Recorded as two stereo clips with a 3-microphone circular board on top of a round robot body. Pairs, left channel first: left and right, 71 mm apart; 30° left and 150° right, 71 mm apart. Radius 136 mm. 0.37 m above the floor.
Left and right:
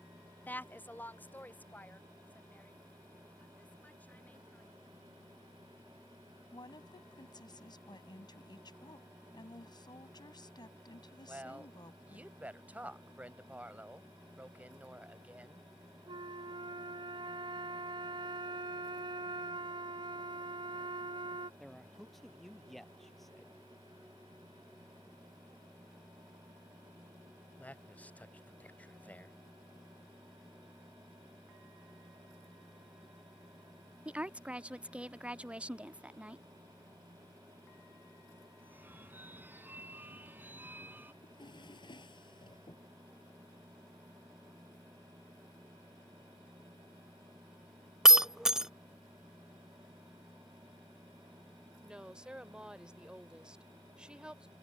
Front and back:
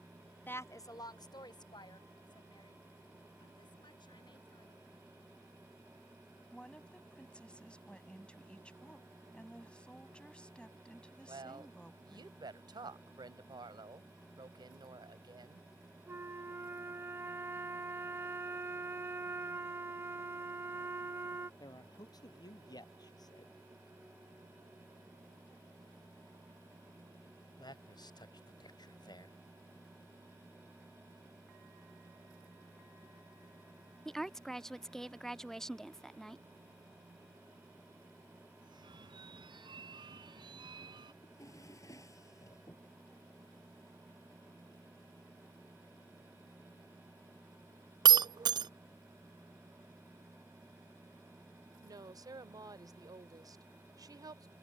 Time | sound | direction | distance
0.5 | a woman speaking | 55° left | ?
6.5 | a woman speaking | 105° left | ?
11.3 | a woman speaking | 160° right | ?
16.1 | a flute | 90° right | ?
21.6 | a man speaking | straight ahead | ?
27.6 | a man speaking | 20° left | ?
34.0 | a woman speaking | 45° right | ?
38.6 | a phone ringing | 155° right | ?
41.2 | a drawer | 75° left | ?
48.0 | breaking glass | 175° right | ?
51.8 | a woman speaking | 165° right | ?